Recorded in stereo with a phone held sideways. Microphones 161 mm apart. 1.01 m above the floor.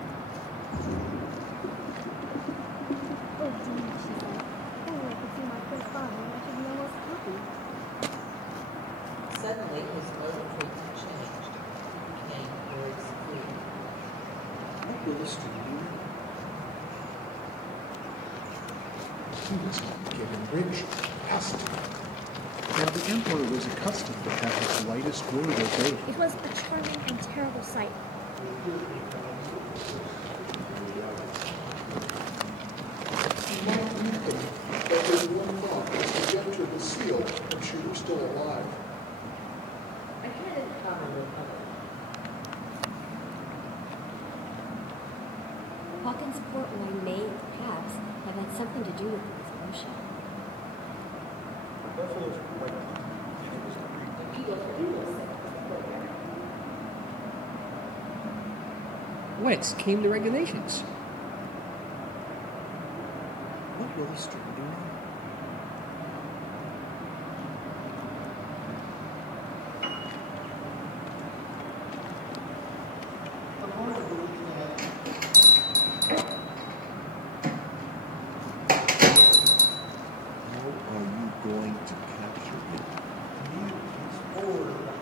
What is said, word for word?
Suddenly, his pleasantry changed. He became very severe. I Philistine. He was getting rich fast. Now the emperor was accustomed to have his lightest word obeyed. It was a charming and terrible sight. Might read them, but his one thought was to get to the seal, and she was still alive. I hadn't commented on it. Hawkins' port wine may, perhaps, have had something to do with the explosion. Buffaloes are quite common, and it was the Greek. The people said whence came the regulations? What will the steward do now?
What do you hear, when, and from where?
0.7 s a splash: 80° left, 1.0 m
3.4 s a woman speaking: 20° left (ahead or behind), 0.7 m
9.3 s a woman speaking: 45° right (ahead or behind), 3.5 m
14.8 s a man speaking: 75° left (ahead or behind), 2.5 m
19.5 s a woman speaking: 65° left (ahead or behind), 3 m
22.8 s a man speaking: centre (ahead or behind), 1.1 m
26.1 s a woman speaking: 75° right (ahead or behind), 0.7 m
28.4 s a man speaking: 45° right (ahead or behind), 5.5 m
33.5 s a woman speaking: 80° left, 4 m
40.2 s a man speaking: 80° left, 3 m
46.0 s a woman speaking: 35° left (ahead or behind), 1.5 m
51.8 s a man speaking: 30° right (ahead or behind), 3 m
54.2 s a woman speaking: 45° right (ahead or behind), 3.5 m
59.4 s a man speaking: 60° right (ahead or behind), 0.7 m
63.7 s a man speaking: 65° left (ahead or behind), 0.9 m
69.8 s a piano: 85° right, 4 m
73.5 s a man speaking: 45° right (ahead or behind), 7 m
74.8 s a bell: 60° right (ahead or behind), 1.2 m
80.5 s a man speaking: 60° right (ahead or behind), 0.7 m
83.3 s a man speaking: 5° left (ahead or behind), 4 m